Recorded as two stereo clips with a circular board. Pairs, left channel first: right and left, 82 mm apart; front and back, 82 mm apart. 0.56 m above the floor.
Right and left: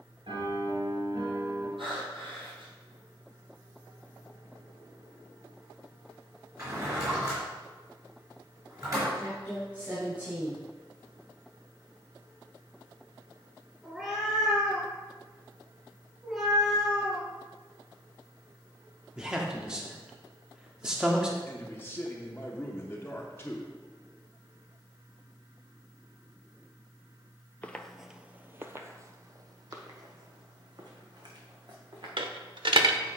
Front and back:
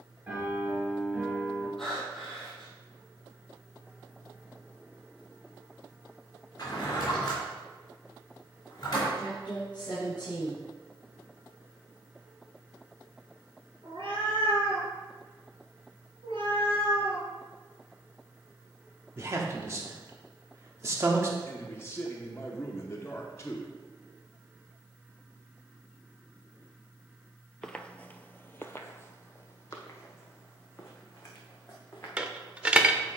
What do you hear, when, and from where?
0.3 s a piano: 110° left, 3 m
1.8 s breathing: 85° left, 3 m
6.6 s a drawer: 40° left, 3.5 m
9.2 s a woman speaking: 25° left, 3.5 m
13.8 s a cat meowing: straight behind, 3 m
19.2 s a man speaking: 165° left, 1.0 m
21.5 s a man speaking: 40° right, 0.9 m
27.6 s footsteps: 65° right, 0.5 m; by 33.2 s 60° left, 3 m
32.2 s a dropped coin: 105° left, 0.6 m